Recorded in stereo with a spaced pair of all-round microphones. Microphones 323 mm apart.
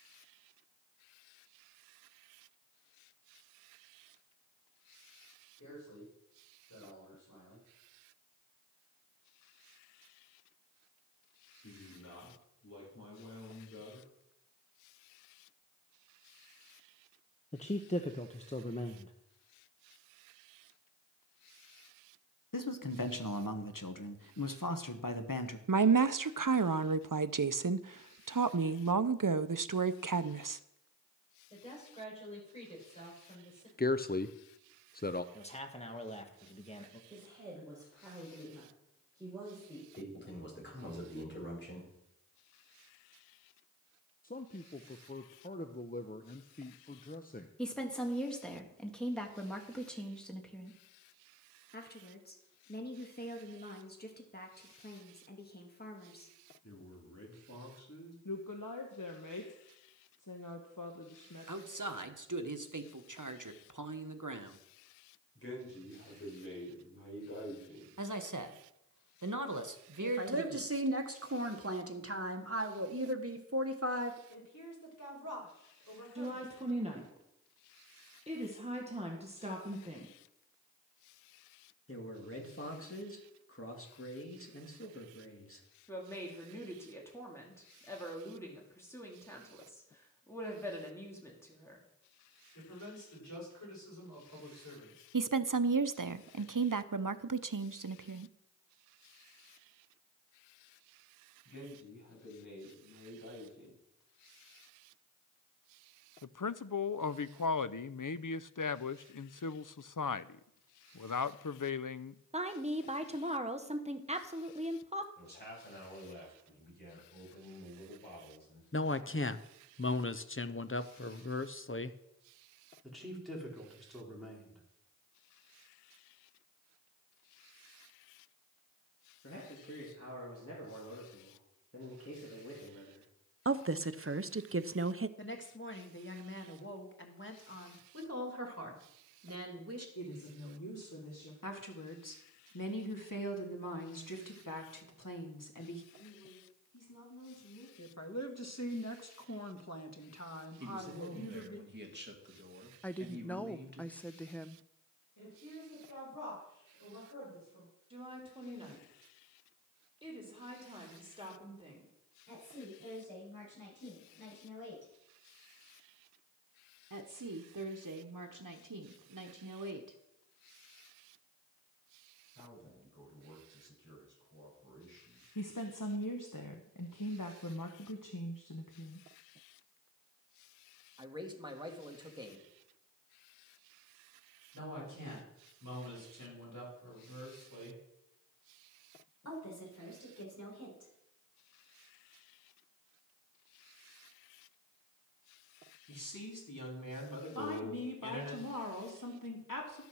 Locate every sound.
5.6 s a man speaking: 65° left (ahead or behind), 5.5 m
11.6 s a man speaking: 50° left (ahead or behind), 4 m
17.5 s a man speaking: 20° left (ahead or behind), 0.7 m
22.5 s a man speaking: 90° left, 1.1 m
25.7 s a woman speaking: 80° right, 0.6 m
31.5 s a woman speaking: 20° left (ahead or behind), 5.5 m
33.8 s a man speaking: 30° left (ahead or behind), 0.5 m
35.3 s a man speaking: 20° left (ahead or behind), 1.5 m
37.1 s a woman speaking: 5° left (ahead or behind), 4.5 m
40.0 s a man speaking: 35° left (ahead or behind), 5.5 m
44.2 s a man speaking: 25° left (ahead or behind), 0.6 m
47.6 s a woman speaking: 5° left (ahead or behind), 1.7 m
51.7 s a woman speaking: 30° left (ahead or behind), 1.5 m
56.6 s a man speaking: 50° left (ahead or behind), 3 m
58.2 s a woman speaking: 75° left (ahead or behind), 1.1 m
61.5 s a man speaking: 70° right (ahead or behind), 1.1 m
65.3 s a man speaking: 40° left (ahead or behind), 6 m
68.0 s a man speaking: 70° right (ahead or behind), 1.0 m
70.0 s a woman speaking: 45° right (ahead or behind), 1.4 m
74.3 s a woman speaking: 70° left (ahead or behind), 4 m
76.2 s a woman speaking: 20° right (ahead or behind), 1.6 m
81.9 s a man speaking: 45° left (ahead or behind), 2.5 m
85.9 s a woman speaking: 10° left (ahead or behind), 2 m
92.5 s a man speaking: 60° left (ahead or behind), 7 m
95.1 s a woman speaking: 80° right, 0.6 m
101.5 s a man speaking: 60° left (ahead or behind), 8.5 m
106.2 s a man speaking: 75° left (ahead or behind), 0.5 m
112.3 s a woman speaking: 20° right (ahead or behind), 0.9 m
115.2 s a man speaking: 30° left (ahead or behind), 7.5 m
118.7 s a man speaking: 40° left (ahead or behind), 0.7 m
122.8 s a man speaking: centre (ahead or behind), 3.5 m
129.2 s a man speaking: 45° left (ahead or behind), 2.5 m
133.4 s a woman speaking: 45° right (ahead or behind), 0.6 m
135.2 s a woman speaking: 35° left (ahead or behind), 1.7 m
137.9 s a woman speaking: 50° right (ahead or behind), 2.5 m
139.9 s a woman speaking: 85° left, 2.5 m
141.4 s a woman speaking: 80° left, 2 m
145.9 s a woman speaking: 85° left, 3.5 m
147.8 s a woman speaking: 55° left (ahead or behind), 1.5 m
150.6 s a man speaking: 35° right (ahead or behind), 2 m
152.8 s a woman speaking: 5° left (ahead or behind), 0.5 m
155.2 s a woman speaking: 60° left (ahead or behind), 5.5 m
157.9 s a woman speaking: 15° right (ahead or behind), 4 m
162.3 s a woman speaking: 35° left (ahead or behind), 8 m
166.9 s a woman speaking: 85° right, 1.0 m
172.3 s a man speaking: 40° left (ahead or behind), 7.5 m
175.3 s a woman speaking: 80° left, 1.1 m
181.0 s a man speaking: 15° right (ahead or behind), 1.8 m
184.5 s a man speaking: 60° left (ahead or behind), 6 m
189.2 s a woman speaking: 55° left (ahead or behind), 5.5 m
195.9 s a man speaking: 85° left, 3.5 m
197.3 s a woman speaking: 85° left, 3 m